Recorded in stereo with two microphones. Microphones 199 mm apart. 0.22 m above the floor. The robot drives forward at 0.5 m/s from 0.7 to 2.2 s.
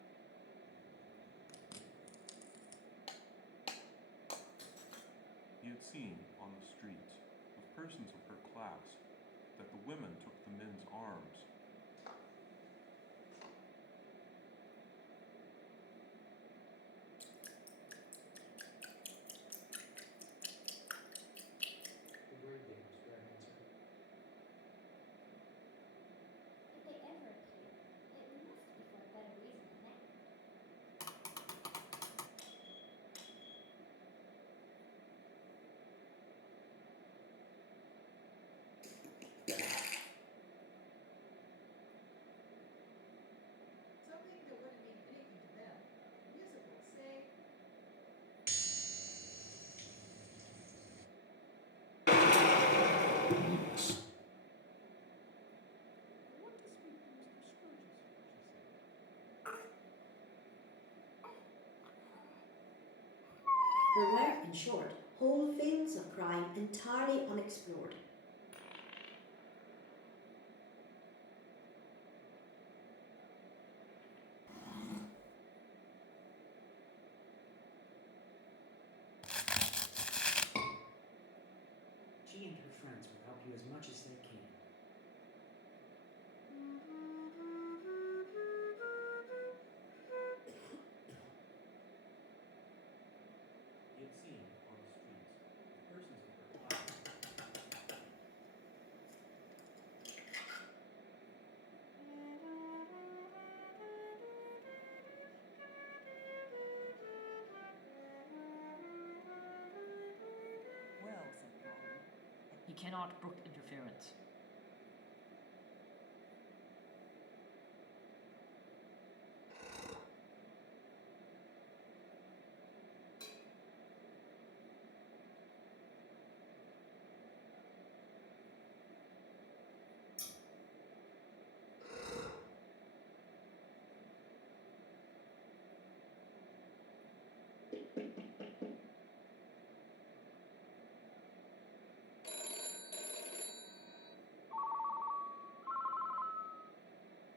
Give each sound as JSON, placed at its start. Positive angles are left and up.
{"t": 1.5, "sound": "chewing", "side_deg": 15, "distance_m": 1.2}
{"t": 3.1, "sound": "breaking glass", "side_deg": 25, "distance_m": 1.8}
{"t": 5.6, "sound": "a man speaking", "side_deg": 10, "distance_m": 1.1}
{"t": 12.0, "sound": "footsteps", "side_deg": 50, "distance_m": 5.5}
{"t": 17.2, "sound": "dripping", "side_deg": 10, "distance_m": 1.5}
{"t": 22.3, "sound": "a man speaking", "side_deg": 15, "distance_m": 6.0}
{"t": 26.7, "sound": "a woman speaking", "side_deg": 15, "distance_m": 6.5}
{"t": 31.0, "sound": "tapping", "side_deg": 15, "distance_m": 0.6}
{"t": 32.4, "sound": "a squeak", "side_deg": 70, "distance_m": 4.0}
{"t": 38.8, "sound": "a pop", "side_deg": -35, "distance_m": 3.0}
{"t": 44.0, "sound": "a woman speaking", "side_deg": 70, "distance_m": 2.5}
{"t": 48.5, "sound": "a chime", "side_deg": -70, "distance_m": 0.6}
{"t": 52.1, "sound": "a drill", "side_deg": 50, "distance_m": 1.4}
{"t": 56.2, "sound": "a man speaking", "side_deg": -35, "distance_m": 1.1}
{"t": 59.5, "sound": "a baby crying", "side_deg": 5, "distance_m": 1.1}
{"t": 64.0, "sound": "a woman speaking", "side_deg": 65, "distance_m": 5.0}
{"t": 68.5, "sound": "a dropped coin", "side_deg": 10, "distance_m": 2.0}
{"t": 74.5, "sound": "a drawer", "side_deg": 10, "distance_m": 1.2}
{"t": 79.2, "sound": "a crack", "side_deg": 5, "distance_m": 0.5}
{"t": 80.5, "sound": "a scream", "side_deg": 5, "distance_m": 5.0}
{"t": 82.3, "sound": "a man speaking", "side_deg": 30, "distance_m": 4.0}
{"t": 86.5, "sound": "a flute", "side_deg": 70, "distance_m": 0.6}
{"t": 90.5, "sound": "a cough", "side_deg": 10, "distance_m": 5.0}
{"t": 94.0, "sound": "a man speaking", "side_deg": 50, "distance_m": 5.5}
{"t": 96.5, "sound": "a crack", "side_deg": 75, "distance_m": 1.9}
{"t": 102.0, "sound": "a flute", "side_deg": -35, "distance_m": 0.7}
{"t": 107.8, "sound": "a flute", "side_deg": 50, "distance_m": 1.7}
{"t": 111.0, "sound": "a woman speaking", "side_deg": 10, "distance_m": 1.0}
{"t": 112.7, "sound": "a woman speaking", "side_deg": -5, "distance_m": 1.3}
{"t": 119.5, "sound": "breathing", "side_deg": -30, "distance_m": 0.7}
{"t": 123.2, "sound": "a bell", "side_deg": 20, "distance_m": 2.5}
{"t": 130.2, "sound": "scissors", "side_deg": 75, "distance_m": 3.0}
{"t": 131.8, "sound": "breathing", "side_deg": 50, "distance_m": 5.5}
{"t": 137.7, "sound": "knocking", "side_deg": 15, "distance_m": 5.0}
{"t": 142.2, "sound": "a phone ringing", "side_deg": 25, "distance_m": 0.7}
{"t": 144.5, "sound": "a ringtone", "side_deg": -10, "distance_m": 0.6}